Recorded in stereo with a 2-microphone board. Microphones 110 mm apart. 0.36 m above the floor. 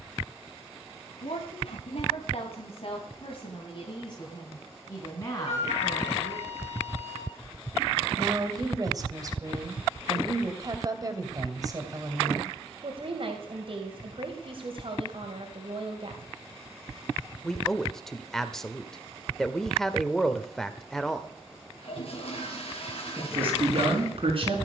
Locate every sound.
1.2 s a woman speaking: 65° left (ahead or behind), 3 m; by 6.4 s 20° left (ahead or behind), 4.5 m
5.4 s a flute: 75° left (ahead or behind), 5.5 m
8.2 s a woman speaking: 35° right (ahead or behind), 2.5 m
12.8 s a woman speaking: 55° right (ahead or behind), 2 m
17.4 s a man speaking: 5° left (ahead or behind), 1.2 m
21.8 s a toilet flushing: 60° left (ahead or behind), 5 m
23.2 s a man speaking: 50° right (ahead or behind), 4.5 m